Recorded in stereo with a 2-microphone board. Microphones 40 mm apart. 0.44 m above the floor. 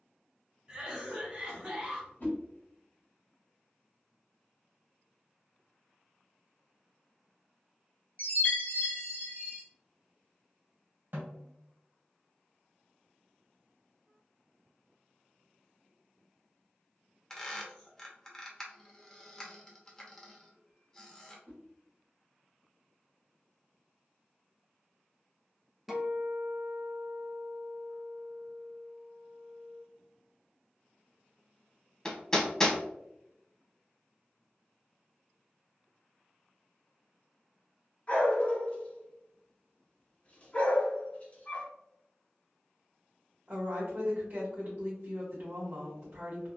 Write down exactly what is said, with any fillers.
Arrived where they could get a good oblique view of the Duomo, the party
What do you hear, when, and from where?
0.7 s a cough: 15° right (ahead or behind), 0.8 m
2.2 s a whoosh: 50° left (ahead or behind), 1.6 m
8.2 s a chime: 45° left (ahead or behind), 1.3 m
11.1 s a snare drum: 55° right (ahead or behind), 1.6 m
17.3 s a squeak: 15° left (ahead or behind), 0.8 m
21.5 s a whoosh: 40° right (ahead or behind), 1.7 m
25.9 s a guitar: 5° right (ahead or behind), 0.9 m
32.0 s hammering: 15° left (ahead or behind), 0.7 m
38.1 s a dog barking: 35° left (ahead or behind), 1.2 m
43.5 s a woman speaking: 40° right (ahead or behind), 1.8 m